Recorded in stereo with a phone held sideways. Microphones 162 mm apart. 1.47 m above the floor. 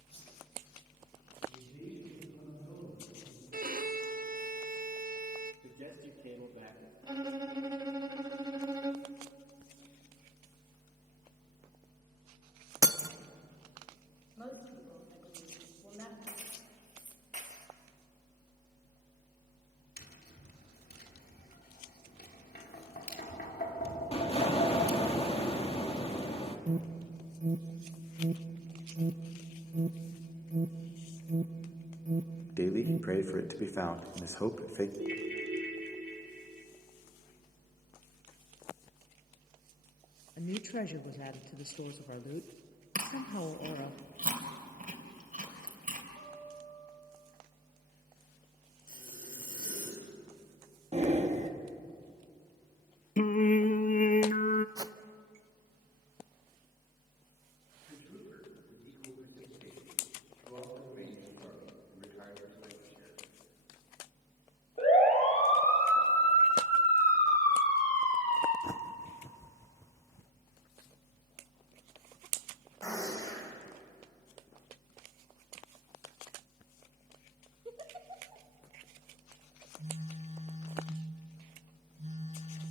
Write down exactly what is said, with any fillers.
Suggest you cable back. Most people, I believe, will not be. Daily he prayed for it to be found, and his hope and faith. A new treasure was added to the stores of our loot. Somehow Aura.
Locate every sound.
0.1 s a whoosh: 40° left (ahead or behind), 8 m
1.5 s a man speaking: 30° left (ahead or behind), 9 m
3.5 s a violin: 65° right (ahead or behind), 0.7 m
5.6 s a man speaking: 50° right (ahead or behind), 3 m
7.0 s a violin: 25° right (ahead or behind), 1.8 m
12.8 s breaking glass: 20° right (ahead or behind), 0.9 m
14.4 s a woman speaking: 10° left (ahead or behind), 6 m
16.3 s keys jangling: 50° right (ahead or behind), 2.0 m
20.0 s tapping: 70° left (ahead or behind), 2.5 m
24.1 s an explosion: 35° left (ahead or behind), 1.8 m
26.7 s an alarm: 45° right (ahead or behind), 0.7 m
32.6 s a man speaking: 15° left (ahead or behind), 1.4 m
35.0 s a ringtone: 75° right (ahead or behind), 2 m
40.4 s a woman speaking: 65° left (ahead or behind), 0.7 m
43.0 s chewing: 60° right (ahead or behind), 3 m
46.2 s a guitar: 65° left (ahead or behind), 6 m
48.9 s a zipper: 65° left (ahead or behind), 6 m
50.9 s breathing: 45° right (ahead or behind), 1.4 m
53.2 s singing: 55° left (ahead or behind), 0.5 m
54.8 s a whoosh: 25° right (ahead or behind), 0.7 m
57.9 s a man speaking: 10° left (ahead or behind), 9.5 m
64.8 s a siren: 45° left (ahead or behind), 5.5 m; by 68.5 s 60° left (ahead or behind), 7.5 m
68.6 s a bird: 20° left (ahead or behind), 1.0 m
72.8 s a gunshot: 20° left (ahead or behind), 7.5 m
77.7 s a giggle: 30° right (ahead or behind), 1.2 m
79.8 s a phone buzzing: 50° right (ahead or behind), 3 m